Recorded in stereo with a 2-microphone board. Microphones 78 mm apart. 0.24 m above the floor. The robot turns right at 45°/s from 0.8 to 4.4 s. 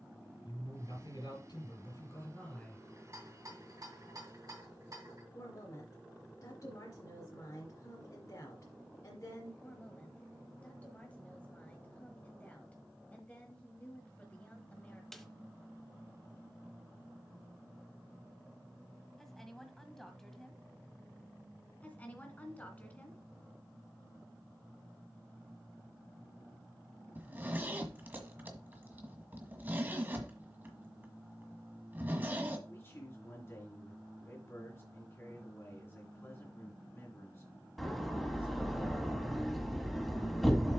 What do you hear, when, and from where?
0.5 s a man speaking: 85° left, 4 m; by 2.9 s straight behind, 4 m
3.0 s a rattle: 30° right (ahead or behind), 2 m; by 5.2 s 50° right (ahead or behind), 2 m
5.3 s a woman speaking: 50° left (ahead or behind), 2.5 m
9.6 s a woman speaking: 20° left (ahead or behind), 1.3 m
15.1 s a snare drum: 5° left (ahead or behind), 1.0 m
19.2 s a woman speaking: 5° left (ahead or behind), 1.3 m
21.8 s a woman speaking: 20° left (ahead or behind), 2.0 m
27.1 s a zipper: 25° right (ahead or behind), 1.5 m
32.7 s a man speaking: 40° left (ahead or behind), 2.5 m
37.8 s a door slam: centre (ahead or behind), 1.5 m